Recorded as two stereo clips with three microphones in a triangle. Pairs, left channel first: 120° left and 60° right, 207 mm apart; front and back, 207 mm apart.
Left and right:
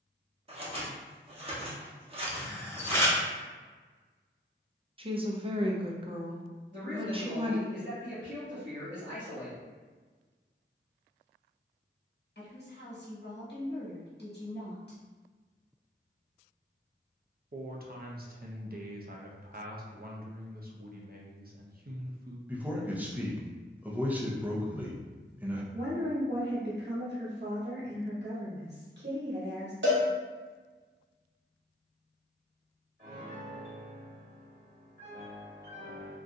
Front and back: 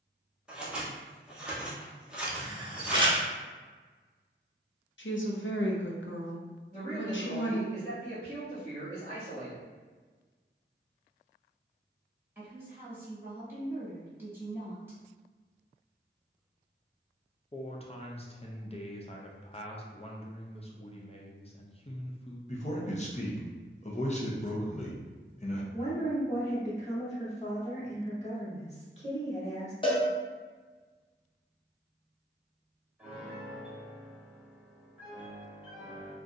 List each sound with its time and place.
0.5 s scissors: 100° right, 1.0 m
2.3 s a camera shutter: 175° left, 0.6 m
5.0 s a woman speaking: 5° left, 0.6 m
6.7 s a man speaking: 70° right, 1.8 m
12.3 s a woman speaking: 105° left, 1.4 m
17.5 s a man speaking: 50° right, 0.6 m
22.5 s a man speaking: 20° left, 0.6 m
25.7 s a woman speaking: 50° right, 1.5 m
29.8 s a cowbell: 65° right, 1.0 m
33.0 s a piano: 95° right, 1.8 m